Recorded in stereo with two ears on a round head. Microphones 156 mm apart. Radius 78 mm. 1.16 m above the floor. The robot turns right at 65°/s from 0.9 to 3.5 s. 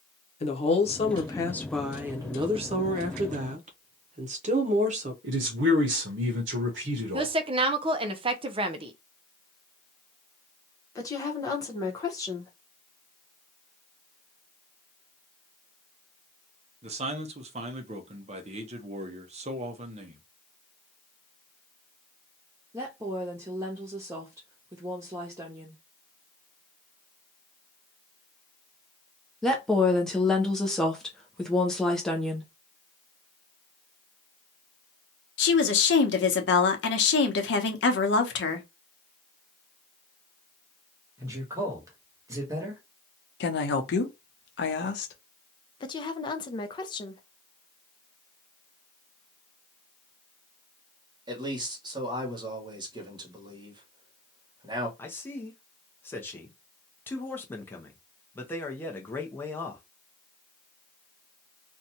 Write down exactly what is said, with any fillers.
And a whole summer passed by, and another summer after that, and still more so. It is wearisome even to repeat it all. Most economical and effective remedy. But you haven't answered my question. The silence was finally broken by the aged warrior so often named. Let boil until lentils are soft, with one sliced onion. Let boil until lentils are soft, with one sliced onion. She was ashamed of Isabella and ashamed of having ever loved her. And you're cold. Is it better? Can I help you? I asked. But you haven't answered my question. At least, so I was always given to believe. Now... I see, said she. Two horsemen coming, but they are yet a great way off.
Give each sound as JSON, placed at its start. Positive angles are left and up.
{"t": 0.4, "sound": "a woman speaking", "azimuth_deg": 120, "distance_m": 0.6}
{"t": 5.2, "sound": "a man speaking", "side_deg": -70, "distance_m": 0.8}
{"t": 7.1, "sound": "a woman speaking", "side_deg": -30, "distance_m": 0.5}
{"t": 10.9, "sound": "a woman speaking", "side_deg": 20, "distance_m": 1.0}
{"t": 16.8, "sound": "a man speaking", "side_deg": -40, "distance_m": 0.7}
{"t": 22.7, "sound": "a woman speaking", "side_deg": -15, "distance_m": 0.5}
{"t": 29.4, "sound": "a woman speaking", "side_deg": 5, "distance_m": 0.5}
{"t": 35.4, "sound": "a woman speaking", "side_deg": 75, "distance_m": 0.8}
{"t": 41.2, "sound": "a man speaking", "side_deg": -20, "distance_m": 1.2}
{"t": 43.4, "sound": "a woman speaking", "side_deg": 70, "distance_m": 0.7}
{"t": 45.8, "sound": "a woman speaking", "side_deg": 25, "distance_m": 0.6}
{"t": 51.3, "sound": "a man speaking", "side_deg": -25, "distance_m": 1.2}
{"t": 55.0, "sound": "a man speaking", "side_deg": 15, "distance_m": 0.6}